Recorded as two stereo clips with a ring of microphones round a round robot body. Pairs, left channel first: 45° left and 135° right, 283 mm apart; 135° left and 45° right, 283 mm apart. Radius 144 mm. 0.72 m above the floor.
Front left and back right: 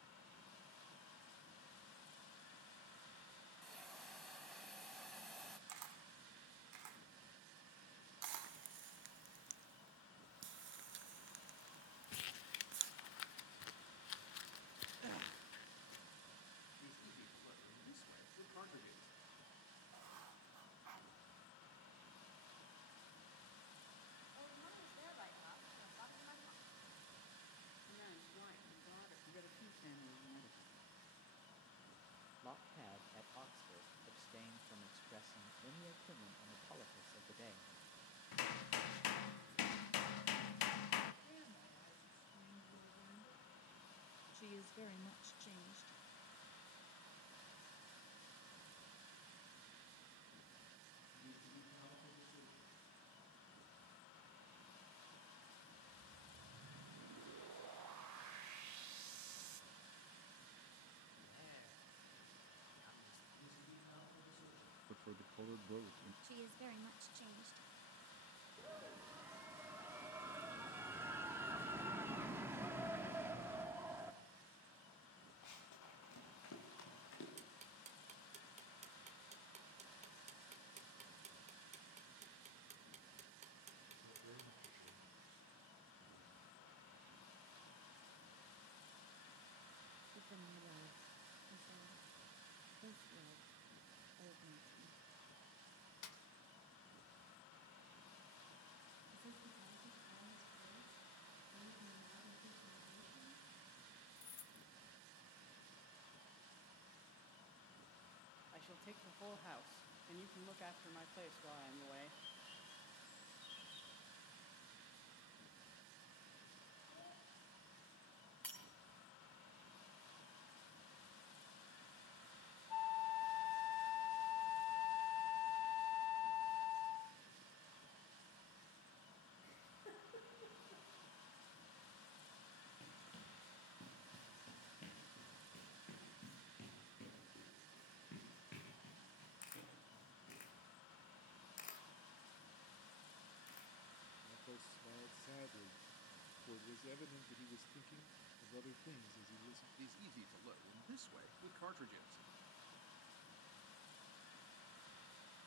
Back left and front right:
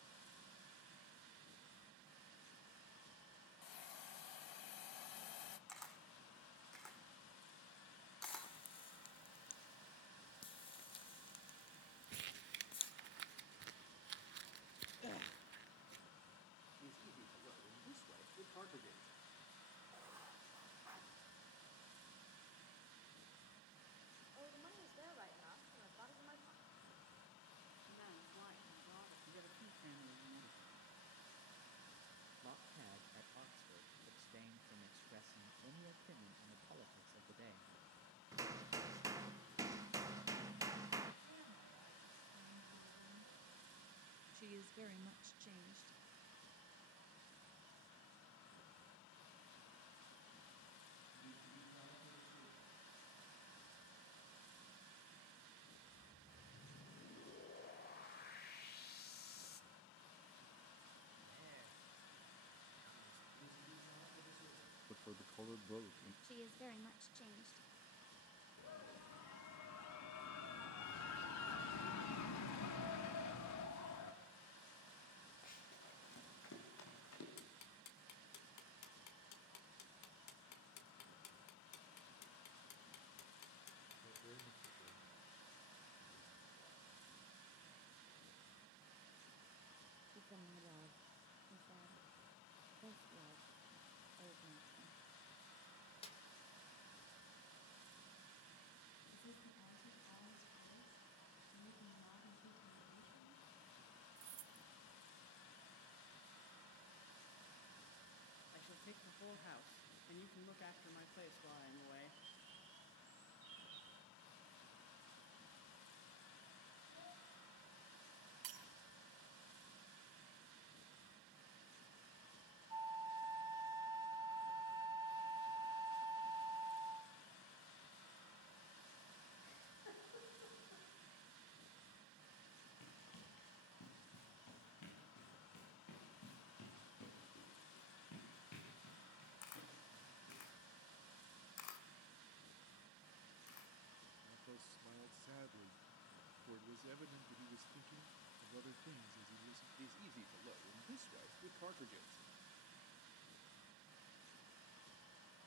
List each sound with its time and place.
3.6 s a hiss: 135° left, 1.0 m
5.7 s a camera shutter: 135° right, 2.5 m
8.2 s frying: 160° right, 0.7 m
12.1 s crumpling: 5° left, 0.6 m
15.0 s a gasp: 160° right, 1.4 m
16.8 s a man speaking: 55° left, 2.5 m
19.9 s writing: 125° right, 2.5 m
24.4 s a woman speaking: 35° left, 3 m
27.9 s a woman speaking: 95° left, 2 m
29.3 s a man speaking: 5° right, 1.6 m
32.4 s a man speaking: 45° right, 0.9 m
38.3 s hammering: 35° left, 0.8 m
41.2 s a woman speaking: 20° right, 4 m
44.3 s a woman speaking: 5° right, 0.7 m
51.1 s a man speaking: 100° left, 7 m
55.7 s a whoosh: 165° right, 1.7 m
61.2 s a man speaking: 5° left, 2.5 m
63.3 s a man speaking: 70° left, 8.5 m
64.9 s a man speaking: 135° right, 0.6 m
66.2 s a woman speaking: 140° right, 0.7 m
68.6 s a scream: 145° left, 2 m
75.4 s running footsteps: 75° left, 6.5 m; by 77.3 s 95° left, 7 m
77.4 s ticking: 160° left, 3 m
84.0 s a man speaking: 155° right, 3 m
90.1 s a woman speaking: 115° right, 0.5 m
96.0 s a snare drum: 65° left, 3 m
99.1 s a woman speaking: 160° left, 6 m
104.2 s keys jangling: 15° right, 0.8 m
108.5 s a man speaking: 135° left, 1.3 m
112.1 s a bird: straight ahead, 4.5 m
116.9 s a child speaking: 100° left, 2.5 m
118.4 s breaking glass: 40° right, 5 m
122.7 s a flute: 35° left, 0.5 m
129.4 s a giggle: 110° left, 7 m
132.8 s running footsteps: 115° left, 9.5 m; by 140.4 s 100° left, 18 m
139.4 s a camera shutter: 110° left, 2.0 m
144.2 s a man speaking: 15° right, 0.9 m
149.8 s a man speaking: 110° right, 0.8 m